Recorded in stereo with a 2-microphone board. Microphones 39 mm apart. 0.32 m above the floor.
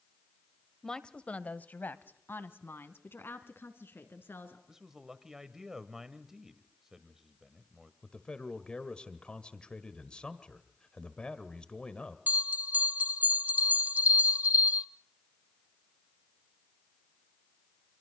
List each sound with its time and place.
0.8 s a woman speaking: 10° left (ahead or behind), 1.1 m; by 4.6 s 75° left (ahead or behind), 4 m
4.7 s a man speaking: 10° right (ahead or behind), 1.4 m
8.0 s a man speaking: 25° left (ahead or behind), 1.6 m
12.3 s a bell: 45° right (ahead or behind), 0.9 m